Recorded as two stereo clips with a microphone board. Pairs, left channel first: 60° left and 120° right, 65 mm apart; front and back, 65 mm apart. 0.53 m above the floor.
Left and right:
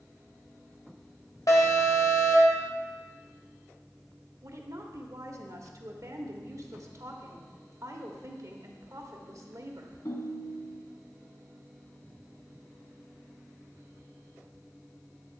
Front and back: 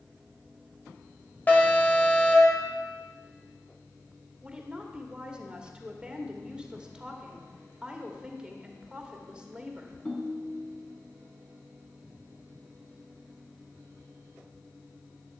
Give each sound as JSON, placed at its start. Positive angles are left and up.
{"t": 1.5, "sound": "an alarm", "azimuth_deg": 60, "distance_m": 1.8}
{"t": 4.4, "sound": "a woman speaking", "azimuth_deg": -110, "distance_m": 1.2}
{"t": 10.1, "sound": "a ringtone", "azimuth_deg": 75, "distance_m": 1.6}